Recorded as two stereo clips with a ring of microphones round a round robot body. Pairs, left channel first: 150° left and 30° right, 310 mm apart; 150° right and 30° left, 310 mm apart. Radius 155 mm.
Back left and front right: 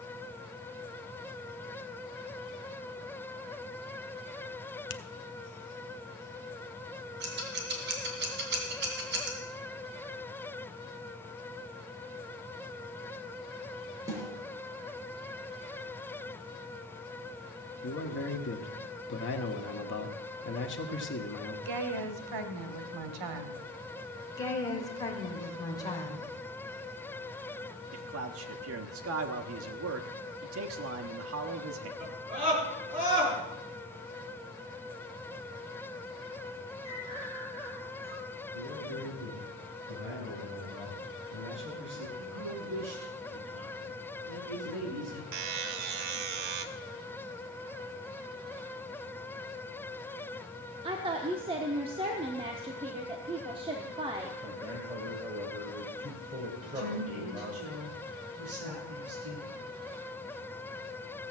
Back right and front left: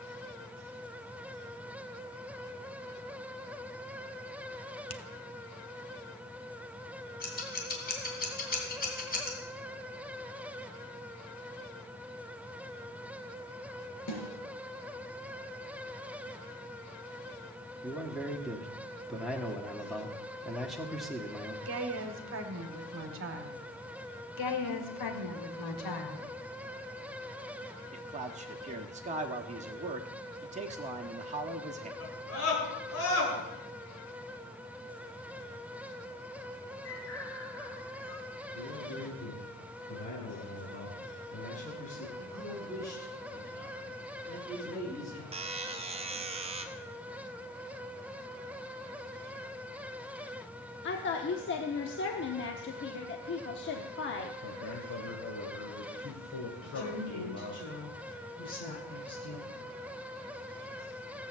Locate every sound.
4.9 s a finger snap: 150° left, 0.6 m
7.2 s scissors: 85° right, 3 m
14.1 s a snare drum: 110° right, 4.5 m
17.8 s a man speaking: 120° left, 1.4 m
21.6 s a woman speaking: 15° right, 1.6 m
24.4 s a woman speaking: 130° right, 2.5 m
27.9 s a man speaking: 30° right, 1.2 m
32.0 s a scream: 105° right, 7 m
36.8 s a bird: 100° right, 6.5 m
38.5 s a man speaking: 85° right, 6.5 m
42.2 s a man speaking: 70° right, 9 m
45.3 s a buzzer: 40° right, 1.0 m
50.8 s a woman speaking: 100° right, 1.0 m
54.4 s a man speaking: 105° right, 2.5 m
56.6 s a woman speaking: 75° right, 7 m